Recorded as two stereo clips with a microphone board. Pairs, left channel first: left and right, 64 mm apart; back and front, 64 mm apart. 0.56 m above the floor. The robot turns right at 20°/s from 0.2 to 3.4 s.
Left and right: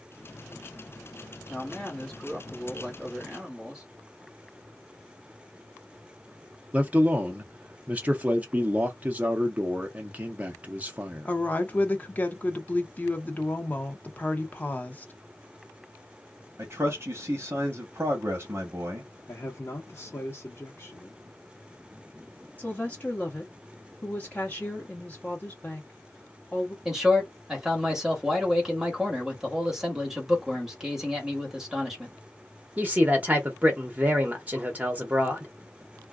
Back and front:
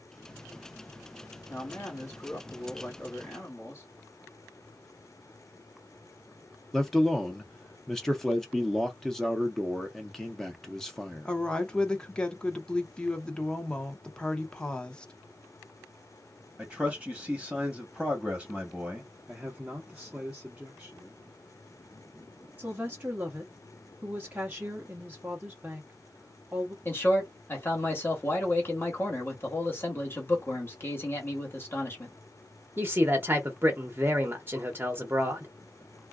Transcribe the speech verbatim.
Now man is corruptible like other animals. Left alone, Mister Fledgeby locked his outer door and came back to his fire. Arrived where they could get a good oblique view of the Duomo, the party paused. I trust you see signs of progress, my boy. I have not the slightest objection. Sylvester Lovett, who was cashier in his father's bank. All in short, I found myself wide awake in my corner with the whole assemblage of bookworms gazing at me with astonishment. You see that type of Briton very much in hotels abroad.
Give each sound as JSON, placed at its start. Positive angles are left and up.
{"t": 1.5, "sound": "a man speaking", "azimuth_deg": 155, "distance_m": 1.6}
{"t": 6.7, "sound": "a man speaking", "azimuth_deg": -105, "distance_m": 0.7}
{"t": 11.2, "sound": "a woman speaking", "azimuth_deg": 120, "distance_m": 0.7}
{"t": 16.6, "sound": "a man speaking", "azimuth_deg": -75, "distance_m": 1.0}
{"t": 19.3, "sound": "a man speaking", "azimuth_deg": 65, "distance_m": 0.9}
{"t": 22.6, "sound": "a woman speaking", "azimuth_deg": 45, "distance_m": 0.8}
{"t": 26.9, "sound": "a man speaking", "azimuth_deg": -170, "distance_m": 1.5}
{"t": 32.8, "sound": "a man speaking", "azimuth_deg": -40, "distance_m": 0.8}